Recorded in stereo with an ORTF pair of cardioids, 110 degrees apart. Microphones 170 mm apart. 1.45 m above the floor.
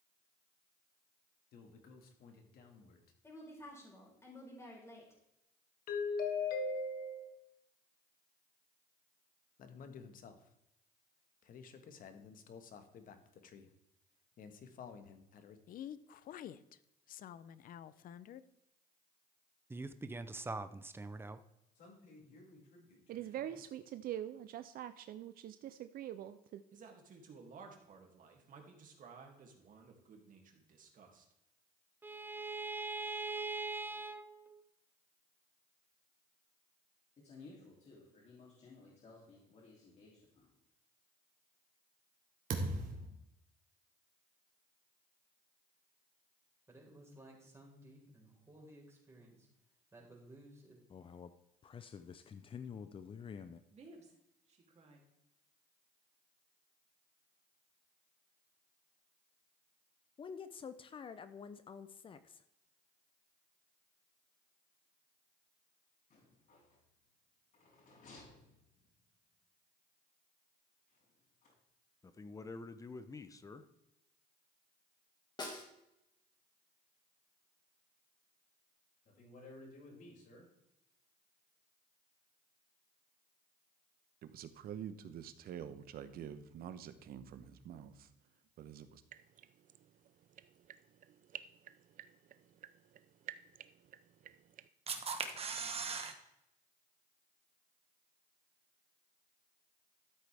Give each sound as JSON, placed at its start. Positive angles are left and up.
{"t": 1.5, "sound": "a man speaking", "azimuth_deg": 65, "distance_m": 2.0}
{"t": 3.2, "sound": "a woman speaking", "azimuth_deg": 15, "distance_m": 4.5}
{"t": 5.9, "sound": "a doorbell", "azimuth_deg": 65, "distance_m": 1.8}
{"t": 9.6, "sound": "a man speaking", "azimuth_deg": 55, "distance_m": 1.5}
{"t": 15.7, "sound": "a woman speaking", "azimuth_deg": 60, "distance_m": 0.7}
{"t": 19.7, "sound": "a man speaking", "azimuth_deg": -15, "distance_m": 0.6}
{"t": 21.8, "sound": "a man speaking", "azimuth_deg": 65, "distance_m": 5.5}
{"t": 23.1, "sound": "a woman speaking", "azimuth_deg": -65, "distance_m": 0.5}
{"t": 26.7, "sound": "a man speaking", "azimuth_deg": -50, "distance_m": 2.5}
{"t": 32.0, "sound": "a violin", "azimuth_deg": -10, "distance_m": 0.5}
{"t": 37.2, "sound": "a man speaking", "azimuth_deg": 40, "distance_m": 3.0}
{"t": 42.5, "sound": "a thud", "azimuth_deg": -55, "distance_m": 2.0}
{"t": 46.7, "sound": "a man speaking", "azimuth_deg": -15, "distance_m": 4.5}
{"t": 50.9, "sound": "a man speaking", "azimuth_deg": 30, "distance_m": 0.6}
{"t": 53.7, "sound": "a woman speaking", "azimuth_deg": -40, "distance_m": 3.0}
{"t": 60.2, "sound": "a woman speaking", "azimuth_deg": 30, "distance_m": 0.6}
{"t": 66.1, "sound": "a rattle", "azimuth_deg": 55, "distance_m": 6.0}
{"t": 72.0, "sound": "a man speaking", "azimuth_deg": 20, "distance_m": 0.8}
{"t": 75.4, "sound": "a snare drum", "azimuth_deg": 25, "distance_m": 2.0}
{"t": 79.0, "sound": "a man speaking", "azimuth_deg": 55, "distance_m": 6.0}
{"t": 84.2, "sound": "a man speaking", "azimuth_deg": -65, "distance_m": 1.0}
{"t": 89.1, "sound": "dripping", "azimuth_deg": -50, "distance_m": 0.6}
{"t": 94.9, "sound": "a camera shutter", "azimuth_deg": -35, "distance_m": 1.3}